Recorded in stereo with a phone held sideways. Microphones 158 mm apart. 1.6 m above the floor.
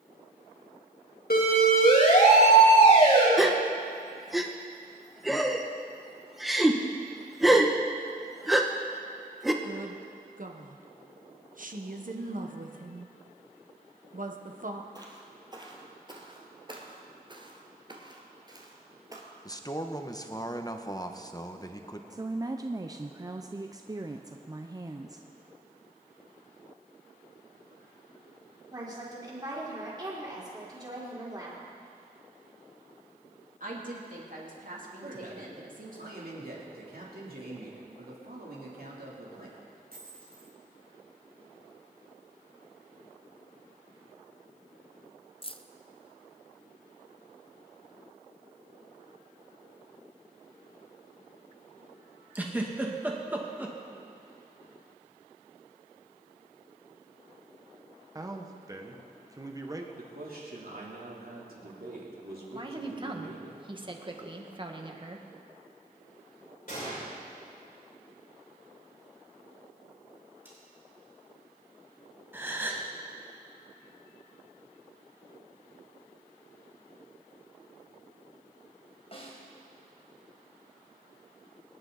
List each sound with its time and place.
1.3 s a siren: 75° left (ahead or behind), 3 m; by 3.3 s 35° left (ahead or behind), 4.5 m
3.4 s a gasp: centre (ahead or behind), 1.0 m
9.6 s a woman speaking: 60° right (ahead or behind), 1.3 m
14.9 s footsteps: 25° right (ahead or behind), 2.5 m; by 19.2 s 20° right (ahead or behind), 2 m
19.4 s a man speaking: 25° left (ahead or behind), 1.0 m
22.1 s a woman speaking: 25° right (ahead or behind), 0.6 m
28.7 s a woman speaking: 25° right (ahead or behind), 4 m
33.6 s a woman speaking: 60° right (ahead or behind), 3 m
35.0 s a man speaking: 75° right (ahead or behind), 3 m
39.9 s a dropped coin: 80° right, 5.5 m
45.4 s keys jangling: 35° left (ahead or behind), 0.6 m
52.4 s a giggle: 10° right (ahead or behind), 1.6 m
58.1 s a man speaking: 20° right (ahead or behind), 1.3 m
60.0 s a man speaking: 70° right (ahead or behind), 3.5 m
62.5 s a woman speaking: 30° right (ahead or behind), 1.5 m
66.7 s a gunshot: 55° left (ahead or behind), 6 m
70.5 s cutlery clinking: 15° right (ahead or behind), 3.5 m
72.3 s a gasp: 15° right (ahead or behind), 1.8 m
79.1 s a snare drum: 40° left (ahead or behind), 2.5 m